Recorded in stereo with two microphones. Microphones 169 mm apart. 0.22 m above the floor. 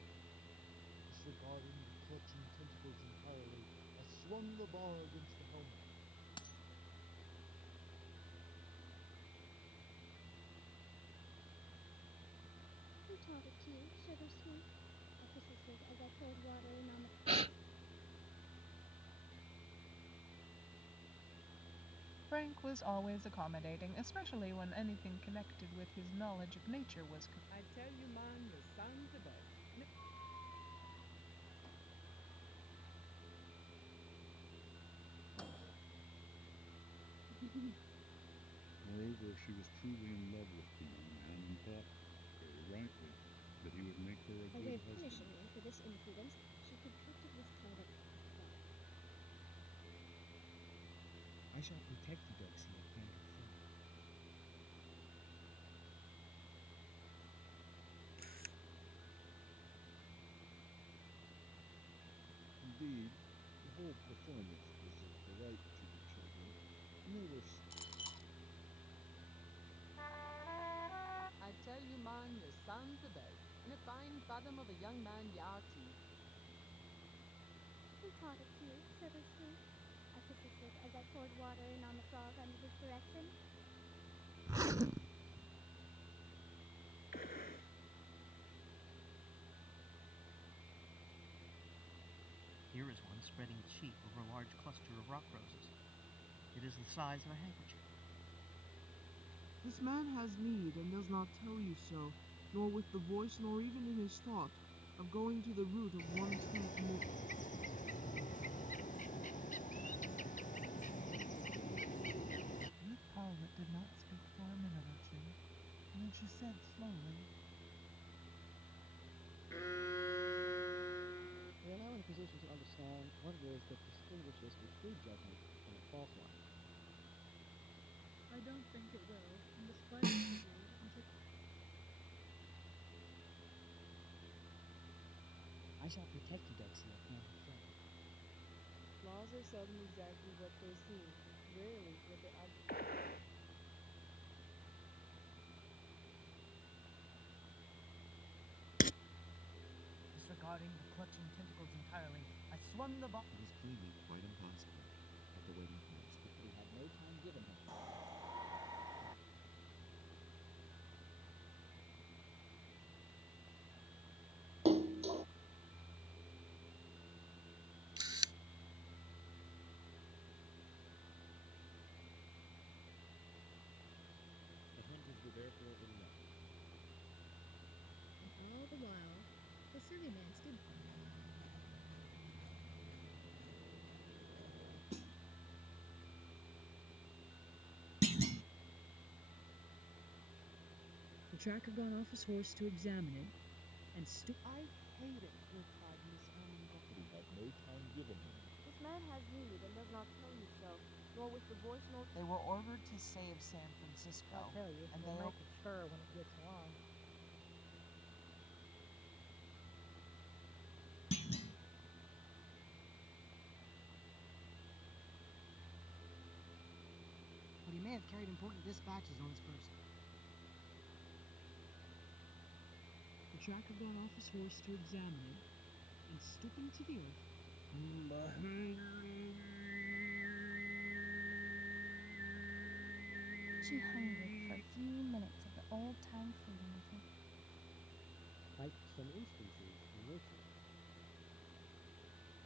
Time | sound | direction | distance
1.1 | a man speaking | 60° right (ahead or behind) | ?
6.4 | a dropped coin | 30° left (ahead or behind) | ?
13.1 | a woman speaking | 80° left | ?
17.3 | a gasp | 40° right (ahead or behind) | ?
22.3 | a woman speaking | 5° left (ahead or behind) | ?
27.5 | a woman speaking | 70° left (ahead or behind) | ?
29.9 | a squeak | 20° left (ahead or behind) | ?
35.4 | a microwave | 5° left (ahead or behind) | ?
37.3 | a giggle | 85° right | ?
38.8 | a man speaking | 70° left (ahead or behind) | ?
44.5 | a woman speaking | 45° left (ahead or behind) | ?
51.5 | a man speaking | 45° left (ahead or behind) | ?
58.2 | a camera shutter | 75° right (ahead or behind) | ?
62.6 | a man speaking | 50° right (ahead or behind) | ?
67.7 | a clink | 35° left (ahead or behind) | ?
70.0 | a trumpet | 20° left (ahead or behind) | ?
71.4 | a woman speaking | 5° left (ahead or behind) | ?
78.0 | a woman speaking | 10° right (ahead or behind) | ?
84.5 | a zipper | 20° right (ahead or behind) | ?
87.1 | a gunshot | 70° left (ahead or behind) | ?
92.7 | a man speaking | 10° right (ahead or behind) | ?
99.6 | a woman speaking | 35° right (ahead or behind) | ?
106.0 | a bird | 55° left (ahead or behind) | ?
112.8 | a woman speaking | 20° right (ahead or behind) | ?
119.5 | a violin | 20° left (ahead or behind) | ?
121.6 | a man speaking | 35° right (ahead or behind) | ?
128.3 | a woman speaking | 20° right (ahead or behind) | ?
130.0 | a snare drum | 70° right (ahead or behind) | ?
135.8 | a man speaking | 30° right (ahead or behind) | ?
139.0 | a woman speaking | 5° right (ahead or behind) | ?
142.7 | a gunshot | 75° left (ahead or behind) | ?
148.8 | frying | 60° left (ahead or behind) | ?
150.2 | a man speaking | 10° right (ahead or behind) | ?
153.3 | a man speaking | 60° right (ahead or behind) | ?
156.4 | a man speaking | 80° right | ?
157.7 | a shout | 25° right (ahead or behind) | ?
164.7 | a splash | 40° right (ahead or behind) | ?
168.0 | a camera shutter | 30° right (ahead or behind) | ?
174.8 | a man speaking | 60° left (ahead or behind) | ?
178.2 | a woman speaking | 65° left (ahead or behind) | ?
180.7 | footsteps | 60° right (ahead or behind) | ?
184.9 | a snare drum | 50° right (ahead or behind) | ?
188.0 | a clunk | 45° right (ahead or behind) | ?
191.3 | a woman speaking | 65° right (ahead or behind) | ?
194.4 | a woman speaking | 50° right (ahead or behind) | ?
196.9 | a man speaking | 30° right (ahead or behind) | ?
198.7 | a woman speaking | 15° right (ahead or behind) | ?
202.2 | a woman speaking | 30° left (ahead or behind) | ?
204.3 | a man speaking | 10° left (ahead or behind) | ?
211.1 | a clunk | 40° left (ahead or behind) | ?
217.7 | a man speaking | 5° right (ahead or behind) | ?
223.3 | a woman speaking | 60° left (ahead or behind) | ?
227.7 | singing | 85° left | ?
233.6 | a woman speaking | 25° right (ahead or behind) | ?
238.6 | a man speaking | 25° left (ahead or behind) | ?